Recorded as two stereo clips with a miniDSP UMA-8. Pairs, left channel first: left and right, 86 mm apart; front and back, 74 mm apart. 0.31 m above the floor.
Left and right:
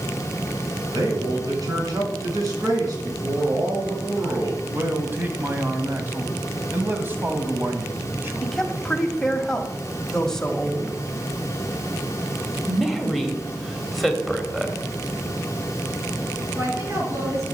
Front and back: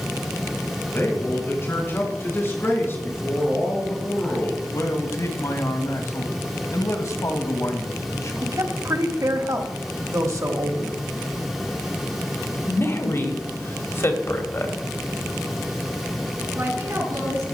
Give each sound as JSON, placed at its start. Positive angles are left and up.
{"t": 0.9, "sound": "a man speaking", "azimuth_deg": -50, "distance_m": 4.5}
{"t": 4.7, "sound": "a man speaking", "azimuth_deg": -30, "distance_m": 1.6}
{"t": 8.4, "sound": "a woman speaking", "azimuth_deg": 170, "distance_m": 1.5}
{"t": 12.7, "sound": "a woman speaking", "azimuth_deg": 0, "distance_m": 1.7}
{"t": 16.6, "sound": "a woman speaking", "azimuth_deg": -140, "distance_m": 5.0}